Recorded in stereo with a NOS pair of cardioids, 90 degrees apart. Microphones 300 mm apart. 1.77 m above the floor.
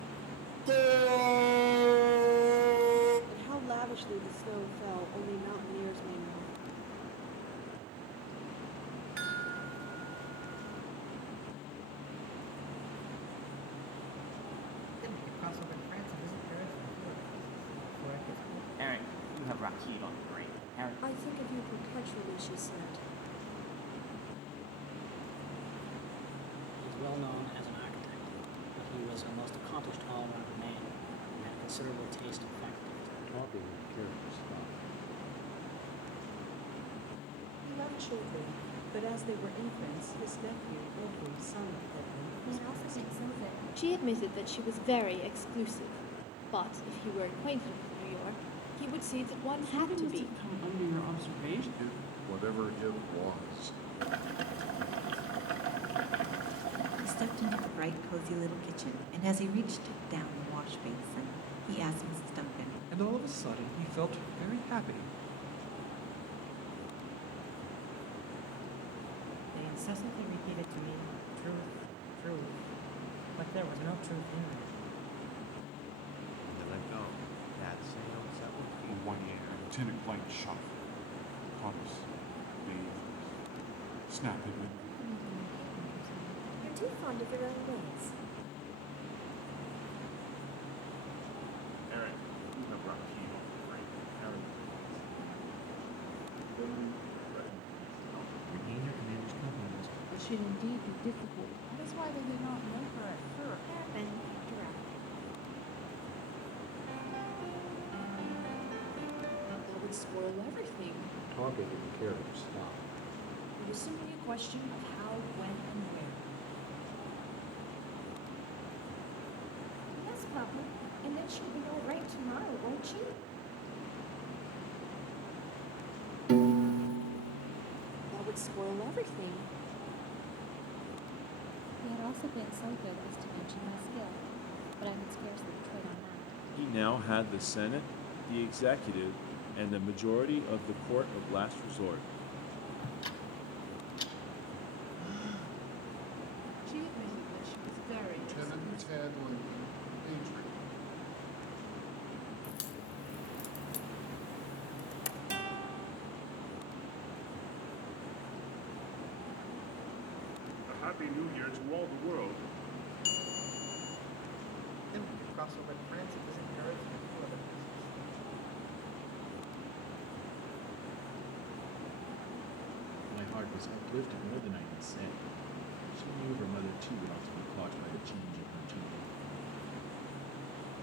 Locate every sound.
0.7 s a shout: 65° right, 1.0 m
3.3 s a woman speaking: 20° right, 0.7 m
9.2 s a chime: 45° right, 0.9 m
15.0 s a man speaking: 30° right, 1.6 m
18.8 s a man speaking: 10° right, 1.1 m
21.0 s a woman speaking: 35° left, 0.7 m
26.8 s a man speaking: 40° right, 1.1 m
33.2 s a man speaking: 35° left, 0.5 m
37.6 s a woman speaking: 45° right, 1.3 m
42.5 s a woman speaking: 65° right, 1.4 m
43.8 s a woman speaking: 20° left, 0.6 m
49.6 s a woman speaking: 20° right, 1.3 m
51.8 s a man speaking: 55° right, 0.8 m
54.0 s boiling: 50° right, 0.7 m
57.0 s a woman speaking: 60° right, 1.1 m
62.9 s a man speaking: 60° right, 0.8 m
69.5 s a man speaking: 50° right, 0.7 m
76.5 s a man speaking: 60° left, 0.6 m
78.9 s a man speaking: 20° right, 1.2 m
84.8 s a woman speaking: 35° right, 1.6 m
86.6 s a woman speaking: 40° right, 1.4 m
91.9 s a man speaking: 60° right, 0.8 m
98.5 s a man speaking: 30° right, 1.7 m
100.1 s a woman speaking: 30° left, 0.5 m
101.7 s a woman speaking: 15° left, 0.8 m
103.7 s a woman speaking: 25° right, 1.0 m
106.9 s a piano: 35° right, 1.6 m
109.7 s a woman speaking: 50° right, 1.1 m
111.2 s a man speaking: 40° right, 1.2 m
113.6 s a woman speaking: 55° right, 1.3 m
120.0 s a woman speaking: 60° right, 1.4 m
126.3 s a piano: 50° right, 1.1 m
128.1 s a woman speaking: 10° right, 0.7 m
131.8 s a woman speaking: 15° right, 0.6 m
136.6 s a man speaking: 60° left, 0.5 m
142.8 s ticking: 15° left, 0.8 m
144.9 s a gasp: 30° right, 1.5 m
146.7 s a woman speaking: 55° right, 1.1 m
148.2 s a man speaking: 60° right, 1.4 m
152.4 s a crack: 50° left, 0.8 m
155.3 s a guitar: 55° right, 1.3 m
160.7 s a man speaking: 65° right, 1.1 m
163.1 s a bell: 45° left, 0.6 m
164.9 s a man speaking: 65° right, 1.3 m
173.1 s a man speaking: 65° right, 0.8 m